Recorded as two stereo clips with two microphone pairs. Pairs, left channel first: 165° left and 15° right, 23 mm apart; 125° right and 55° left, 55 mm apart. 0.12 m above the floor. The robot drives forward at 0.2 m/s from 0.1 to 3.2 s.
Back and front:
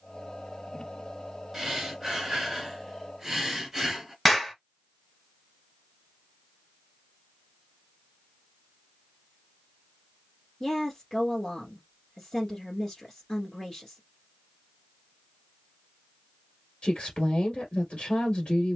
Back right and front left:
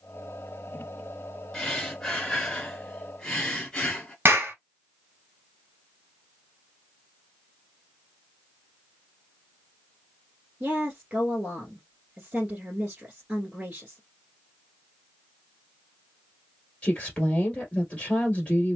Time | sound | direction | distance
1.5 | breathing | 55° right | 1.8 m
4.2 | a clap | 75° left | 1.7 m
10.6 | a woman speaking | 105° left | 1.3 m
16.8 | a woman speaking | straight behind | 1.5 m